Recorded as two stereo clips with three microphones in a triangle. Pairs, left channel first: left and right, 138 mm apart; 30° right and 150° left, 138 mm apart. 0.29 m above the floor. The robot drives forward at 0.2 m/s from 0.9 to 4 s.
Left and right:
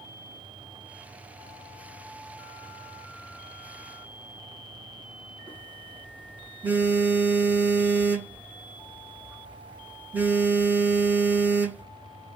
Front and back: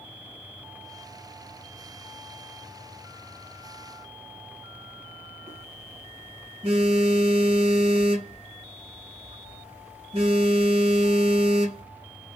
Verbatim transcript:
Mm. Mm.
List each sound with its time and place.
5.5 s a phone buzzing: 165° right, 1.0 m